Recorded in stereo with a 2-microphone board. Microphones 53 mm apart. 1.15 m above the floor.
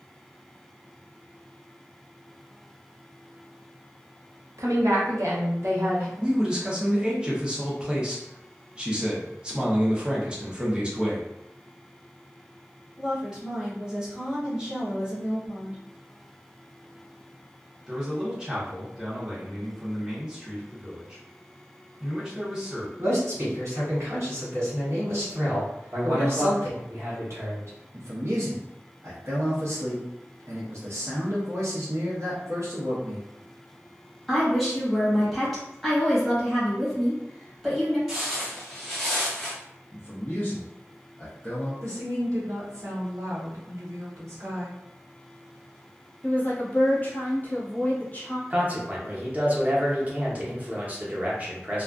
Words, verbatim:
Coming back again, they had... We were discussing the age of this old place, she said, smiling in the frankest and friendliest way. Wilfred's mind was as calm and shallow as a mill pond. There was a little chapel down a lane leading from the main street of the village, in which there was service. Most speakers have been conscious of this in a nameless thrill. By one of something we had returned. And from musing, I fell off asleep, and it was the sound of voices near that first awoke me. I wish you were my pet. I always love to have you with me, but you know... And from musing, I fell off... The singing did not sound loud under the open sky. It was like a bird trying to avoid the chop. Consequently, he does whatever he can to influence the direction present.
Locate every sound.
4.6 s a woman speaking: 70° right (ahead or behind), 0.7 m; by 6.1 s 45° right (ahead or behind), 1.0 m
6.2 s a man speaking: 15° right (ahead or behind), 0.6 m
13.0 s a woman speaking: 15° right (ahead or behind), 1.1 m
17.9 s a man speaking: 15° right (ahead or behind), 1.2 m
23.0 s a man speaking: 70° right (ahead or behind), 1.5 m
25.9 s a man speaking: 60° right (ahead or behind), 1.1 m
27.9 s a man speaking: 60° right (ahead or behind), 0.7 m
34.3 s a woman speaking: centre (ahead or behind), 1.3 m
38.1 s footsteps: 10° right (ahead or behind), 1.3 m; by 39.6 s 10° left (ahead or behind), 1.1 m
39.9 s a man speaking: 25° left (ahead or behind), 0.6 m
41.8 s a woman speaking: 75° right (ahead or behind), 1.2 m
46.2 s a woman speaking: 30° left (ahead or behind), 0.9 m
48.5 s a man speaking: 30° right (ahead or behind), 0.8 m